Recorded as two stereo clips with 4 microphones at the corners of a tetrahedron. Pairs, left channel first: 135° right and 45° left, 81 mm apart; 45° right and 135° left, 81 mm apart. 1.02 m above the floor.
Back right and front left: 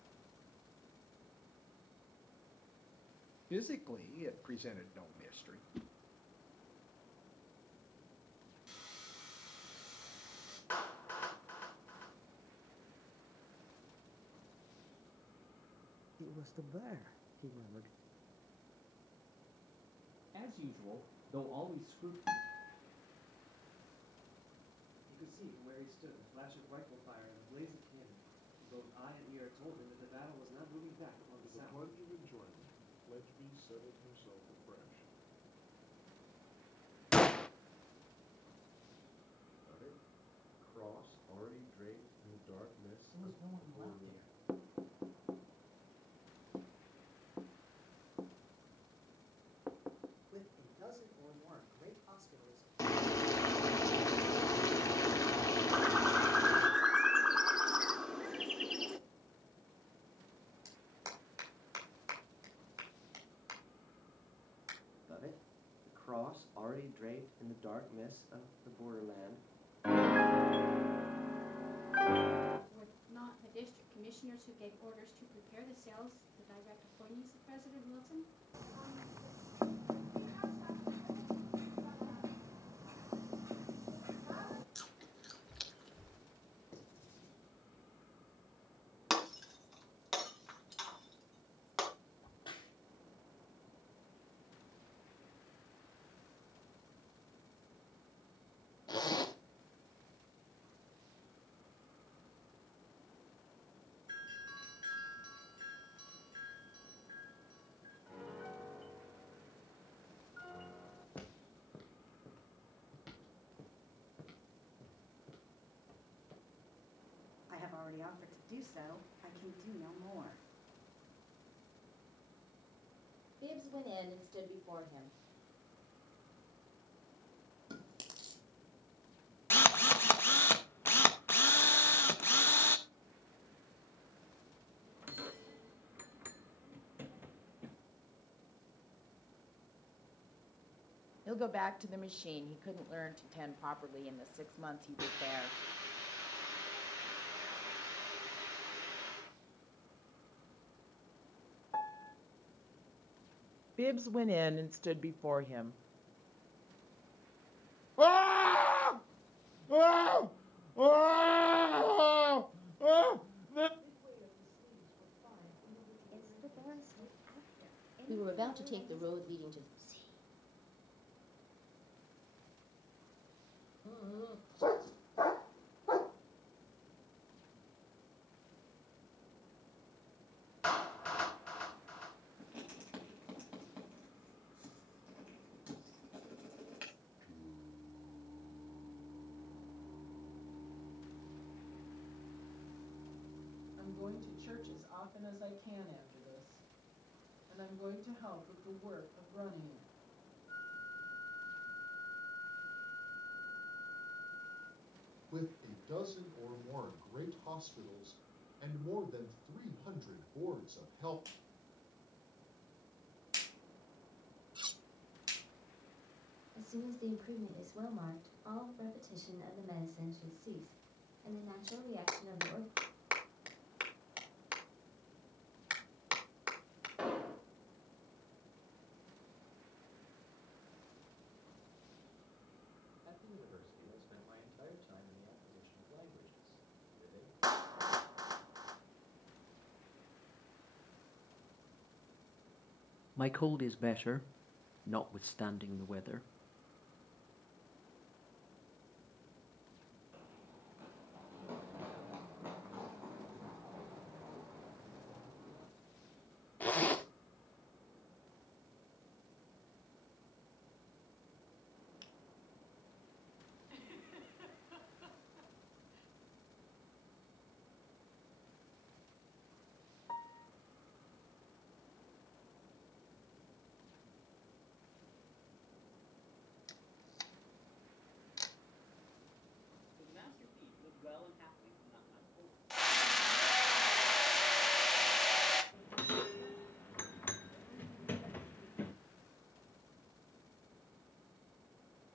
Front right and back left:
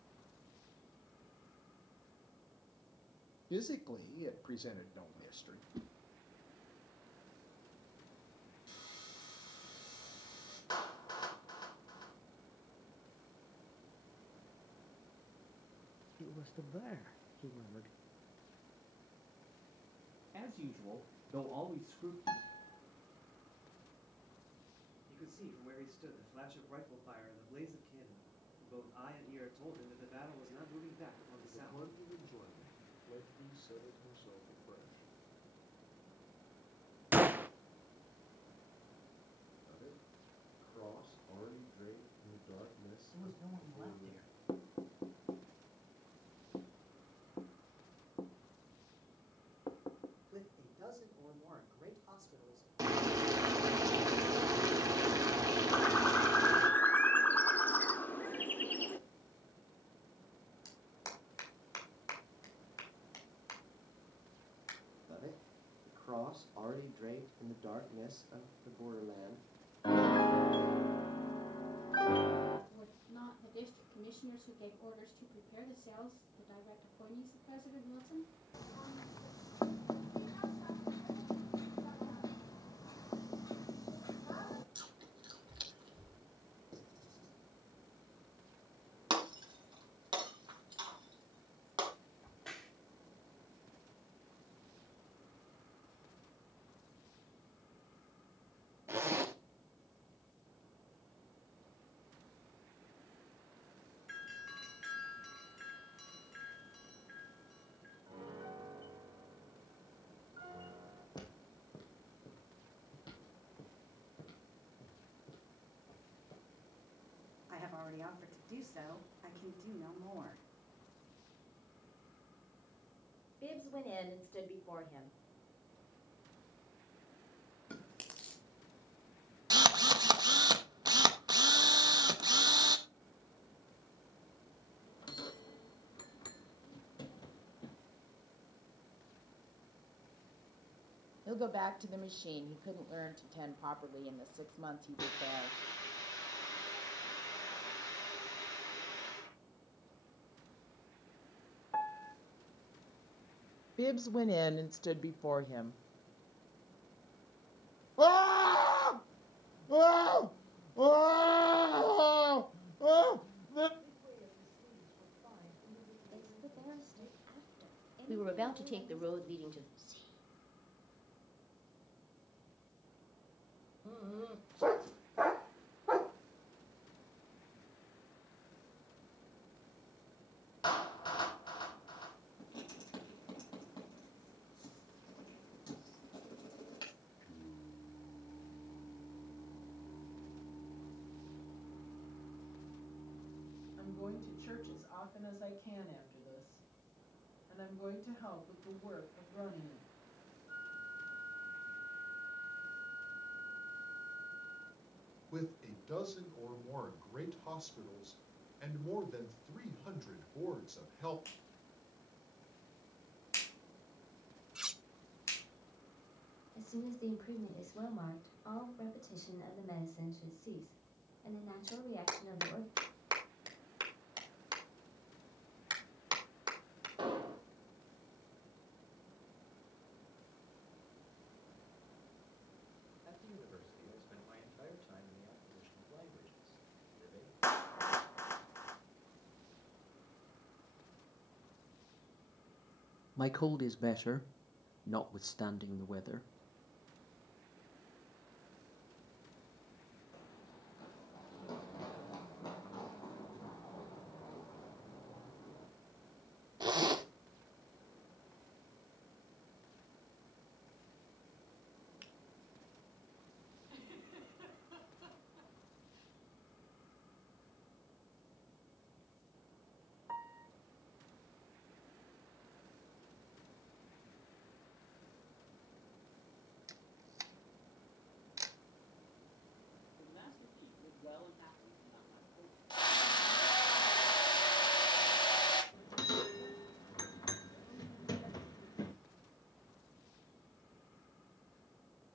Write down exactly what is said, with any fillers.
Physically, it presented no mystery. He was the bear, he murmured. As usual, though always scrutinized. He could see from where he stood the flash of rifle fire and the blaze of cannon. Both eye and ear told him that the battle was not moving back upon the south. With a plunge of enjoyment, Fledgeby settled himself afresh. Got it? Cross already draped in the dark mist. There was no one out there. With a dozen or more great hospitals. Got it? The cross already draped in the dark mist of the borderland. Were not the district commissioners who gave orders to prepare the cells the direct appointees of President Wilson? I have already offered to do so. I can do no more. Bibbs went in and stood before him. He'll go back to the machine. He couldn't learn to tend properly in the six months he was there. Bibbs went in and stood before him. Ah! Ah! Ah! Ah! It's the barrister after. We were about to take the road leading to the sea. I'm going to church as often as I can after this, and I'm going to help with the work of running it. With a dozen or more great hospitals and more than three hundred boards of health. As soon as the improvement is well marked, all repetition of the medicine should cease, and the natural reaction of the organ. At the university, I spent my entire time in the acquisition of languages, living. My cold is better, notwithstanding the weather. The Master Thief lived well and happily from that night forward.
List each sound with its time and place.
3.5 s a man speaking: 65° right, 1.5 m
5.7 s a whoosh: 130° left, 0.8 m
8.7 s sawing: 35° right, 4 m
10.7 s a clap: 70° right, 3 m
16.2 s a man speaking: 15° left, 0.9 m
20.3 s a man speaking: 75° left, 2 m
22.3 s a guitar: 40° right, 2.5 m
25.1 s a man speaking: 55° left, 3.5 m
31.4 s a man speaking: 70° right, 2.5 m
37.1 s a gunshot: 160° left, 0.7 m
39.6 s a man speaking: 65° right, 6 m
43.1 s a man speaking: 55° left, 5.5 m
44.5 s knocking: 30° right, 0.7 m
50.3 s a man speaking: 90° left, 4 m
52.8 s boiling: 175° left, 1.9 m
55.7 s a bird: 25° right, 0.6 m
60.6 s a clap: straight ahead, 4.5 m
65.1 s a man speaking: 110° left, 2.5 m
69.8 s a piano: 30° right, 1.5 m
72.7 s a woman speaking: 45° right, 6 m
78.5 s knocking: 5° right, 0.5 m
84.8 s chewing: 140° left, 2.5 m
86.7 s writing: 165° left, 2.5 m
89.1 s breaking glass: 130° left, 3 m
92.2 s a crack: 130° right, 2 m
98.9 s a zipper: 170° right, 1.1 m
104.1 s a doorbell: 45° left, 4 m
108.1 s a piano: 130° left, 3 m
111.2 s footsteps: 65° right, 3 m; by 116.4 s 30° right, 7.5 m
117.5 s a woman speaking: 85° left, 3 m
123.4 s a woman speaking: 20° left, 3.5 m
127.7 s chewing: 25° left, 2.5 m
129.5 s a drill: 165° left, 0.9 m
134.8 s a bell: 20° right, 0.9 m
141.3 s a woman speaking: 120° left, 1.4 m
145.0 s a hiss: 5° right, 6.5 m
151.7 s a piano: 105° right, 0.6 m
153.8 s a woman speaking: 15° right, 0.7 m
158.0 s a scream: 65° right, 0.9 m
163.8 s a woman speaking: 95° left, 4.5 m
166.1 s a woman speaking: 105° left, 1.7 m
168.1 s a woman speaking: 65° left, 1.7 m
169.8 s whispering: 105° left, 3.5 m
173.8 s a dog barking: 150° right, 1.0 m
180.6 s a clap: 55° right, 6 m
182.4 s writing: 25° right, 7 m
187.2 s singing: 5° right, 6 m
193.8 s a woman speaking: 5° left, 6 m
200.5 s a flute: 165° right, 0.5 m
205.3 s a man speaking: 50° left, 3 m
211.2 s a clap: 5° left, 4.5 m
214.6 s cutlery clinking: 50° left, 0.7 m
216.6 s a woman speaking: straight ahead, 4 m
221.7 s a clap: 115° left, 3.5 m
227.0 s an explosion: 120° left, 2 m
233.1 s a man speaking: 55° left, 4.5 m
237.4 s a clap: 10° left, 1.1 m
243.2 s a man speaking: 70° right, 0.7 m
250.1 s running footsteps: 15° right, 1.8 m; by 255.7 s 20° right, 7 m
256.6 s a zipper: 155° left, 1.1 m
262.0 s a finger snap: 65° left, 1.6 m
263.7 s a giggle: 115° left, 3.5 m
270.1 s a piano: 170° right, 0.5 m
276.7 s a camera shutter: straight behind, 0.6 m
280.0 s a man speaking: 60° right, 7.5 m
282.7 s a scream: 50° right, 2.5 m
285.7 s a bell: 70° right, 1.3 m